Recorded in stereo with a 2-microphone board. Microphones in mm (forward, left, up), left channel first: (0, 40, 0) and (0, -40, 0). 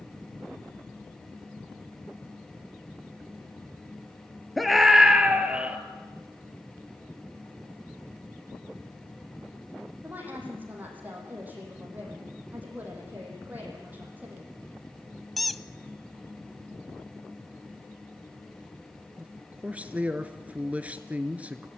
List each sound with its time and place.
4.6 s a scream: centre (ahead or behind), 2 m; by 5.8 s 15° right (ahead or behind), 2.5 m
10.0 s a woman speaking: 25° right (ahead or behind), 5.5 m
15.4 s a squeak: centre (ahead or behind), 0.5 m
19.2 s a man speaking: 20° right (ahead or behind), 1.2 m